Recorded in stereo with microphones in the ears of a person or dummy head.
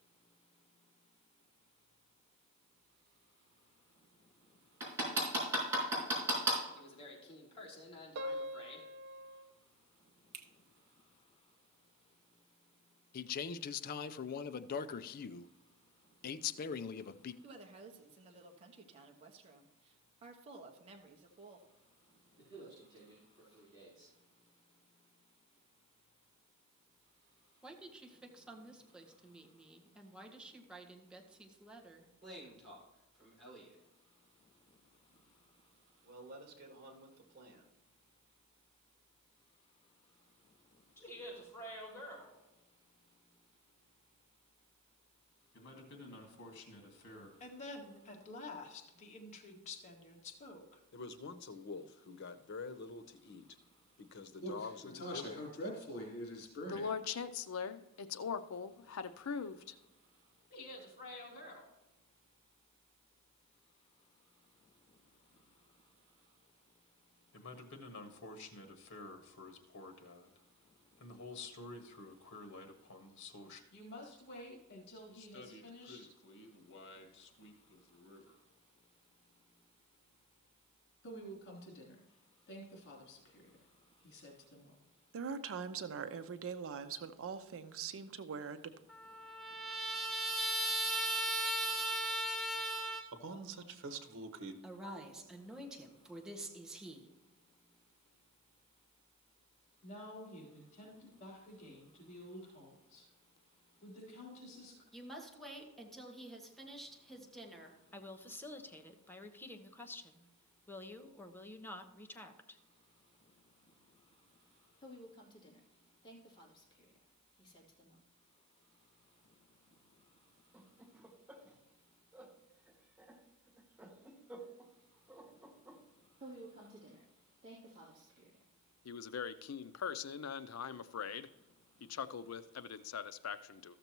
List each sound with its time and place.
4.8 s hammering: 15° right (ahead or behind), 4.5 m
6.7 s a man speaking: 30° left (ahead or behind), 3.5 m
8.2 s a piano: 65° right (ahead or behind), 0.8 m
10.3 s a finger snap: 50° right (ahead or behind), 0.9 m
13.1 s a man speaking: 50° left (ahead or behind), 0.5 m
17.4 s a woman speaking: 35° right (ahead or behind), 1.2 m
22.4 s a man speaking: 25° right (ahead or behind), 4.5 m
27.6 s a woman speaking: 5° right (ahead or behind), 1.7 m
32.2 s a man speaking: centre (ahead or behind), 5 m
36.0 s a man speaking: 55° right (ahead or behind), 2.5 m
41.0 s a woman speaking: 10° left (ahead or behind), 5 m
45.5 s a man speaking: 60° left (ahead or behind), 2 m
47.4 s a woman speaking: 40° left (ahead or behind), 1.9 m
50.9 s a man speaking: 55° left (ahead or behind), 0.8 m
54.4 s a man speaking: 55° left (ahead or behind), 3.5 m
56.7 s a woman speaking: 75° left (ahead or behind), 0.6 m
60.5 s a woman speaking: 50° left (ahead or behind), 3.5 m
67.3 s a man speaking: 65° left (ahead or behind), 1.5 m
73.7 s a woman speaking: 60° left (ahead or behind), 2 m
75.1 s a man speaking: 65° left (ahead or behind), 1.6 m
81.0 s a woman speaking: 60° left (ahead or behind), 3 m
85.1 s a woman speaking: 65° right (ahead or behind), 0.6 m
88.9 s a trumpet: centre (ahead or behind), 1.5 m
93.1 s a man speaking: 70° right (ahead or behind), 1.4 m
94.6 s a woman speaking: 5° right (ahead or behind), 1.5 m
99.8 s a woman speaking: 40° left (ahead or behind), 3.5 m
104.9 s a woman speaking: centre (ahead or behind), 2 m
107.9 s a woman speaking: 10° left (ahead or behind), 1.0 m
114.8 s a woman speaking: 25° left (ahead or behind), 2.5 m
120.5 s laughter: 10° right (ahead or behind), 1.8 m
126.2 s a woman speaking: 30° right (ahead or behind), 2.5 m
128.8 s a man speaking: 75° left (ahead or behind), 0.5 m